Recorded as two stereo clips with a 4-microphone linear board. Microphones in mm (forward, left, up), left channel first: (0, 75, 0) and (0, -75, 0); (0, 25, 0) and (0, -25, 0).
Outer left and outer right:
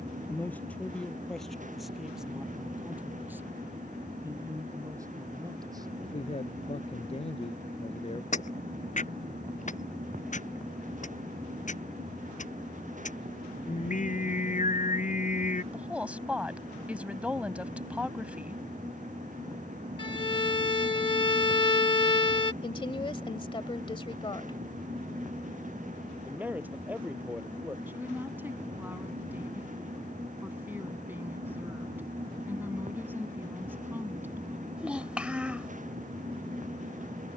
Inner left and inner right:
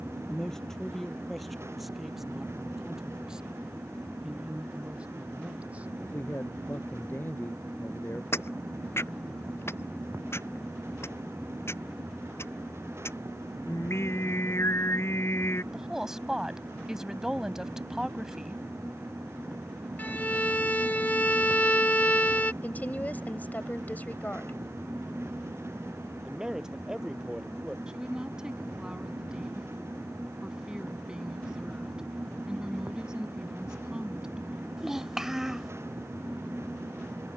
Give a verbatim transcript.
The most trivial question escapes not controversy. In, in, in most events. We had Buck and Dandy over there. The whole spot is redolent of topography. Continuous and stubborn disregard. The merit of every poetic work. She would not take a flower the day before, for fear of being observed, and her motives and feelings commented on.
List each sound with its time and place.
0.3 s a man speaking: 15° left (ahead or behind); by 5.9 s 25° right (ahead or behind)
6.0 s a man speaking: 45° left (ahead or behind)
8.3 s footsteps: 55° left (ahead or behind)
13.7 s singing: 60° left (ahead or behind)
15.7 s a woman speaking: 10° right (ahead or behind)
20.0 s a violin: 35° left (ahead or behind)
22.6 s a woman speaking: 35° left (ahead or behind)
26.2 s a man speaking: 10° right (ahead or behind)
27.9 s a woman speaking: 15° right (ahead or behind)
34.8 s a child speaking: 10° right (ahead or behind)